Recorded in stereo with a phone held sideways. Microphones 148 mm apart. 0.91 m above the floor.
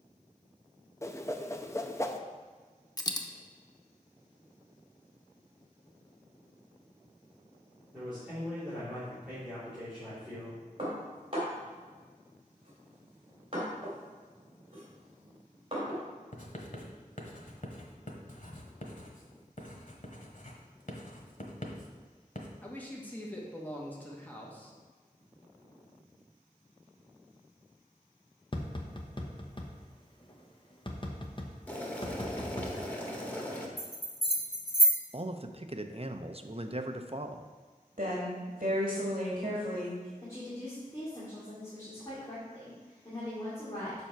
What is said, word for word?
There was any way that I might repay the obligation I feel. I wish you'd see if it belongs to the house. All of the picketed animals will endeavor to follow. Then, very slowly and carefully, and she deduced the essentials of his wishes quite correctly, and having once arrived,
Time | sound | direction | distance
1.0 | a whoosh | 20° left (ahead or behind) | 0.5 m
3.0 | a dropped coin | 25° left (ahead or behind) | 0.6 m
7.9 | a man speaking | 10° right (ahead or behind) | 3 m
10.8 | dishes clattering | 40° right (ahead or behind) | 3 m
16.3 | writing | 60° left (ahead or behind) | 1.2 m
22.6 | a man speaking | 10° left (ahead or behind) | 1.1 m
28.5 | tapping | 35° left (ahead or behind) | 0.9 m
31.7 | boiling | 10° left (ahead or behind) | 1.2 m
33.8 | a bell | 40° left (ahead or behind) | 1.5 m
35.1 | a man speaking | 45° right (ahead or behind) | 0.5 m
38.0 | a woman speaking | 60° right (ahead or behind) | 1.6 m
40.2 | a woman speaking | 25° left (ahead or behind) | 2 m